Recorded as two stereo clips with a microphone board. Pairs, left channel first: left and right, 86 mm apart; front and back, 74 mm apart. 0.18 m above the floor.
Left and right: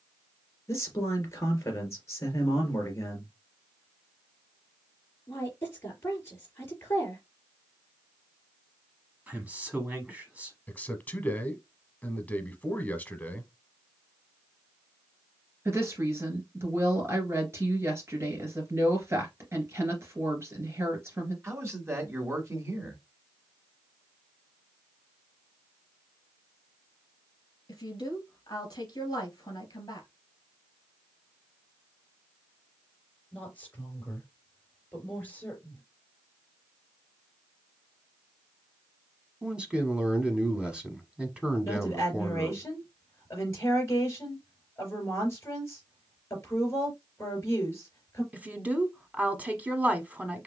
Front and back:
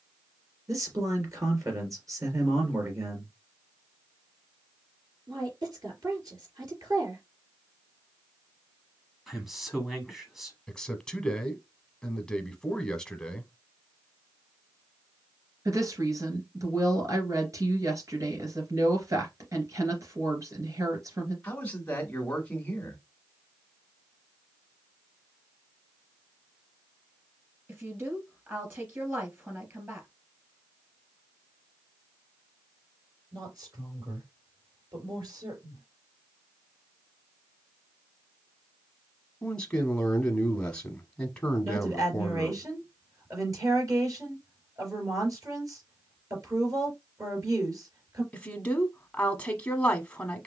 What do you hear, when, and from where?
0.7 s a man speaking: 140° left, 3 m
5.3 s a woman speaking: 150° left, 3.5 m
9.3 s a man speaking: 100° right, 1.1 m
10.7 s a man speaking: 60° left, 1.0 m
15.7 s a woman speaking: 145° right, 2.5 m
21.4 s a man speaking: 55° right, 2 m
27.7 s a woman speaking: 130° left, 3 m
33.3 s a woman speaking: 160° left, 4 m
39.4 s a man speaking: 40° right, 1.0 m
41.6 s a woman speaking: 145° left, 3.5 m
48.3 s a woman speaking: 45° right, 1.0 m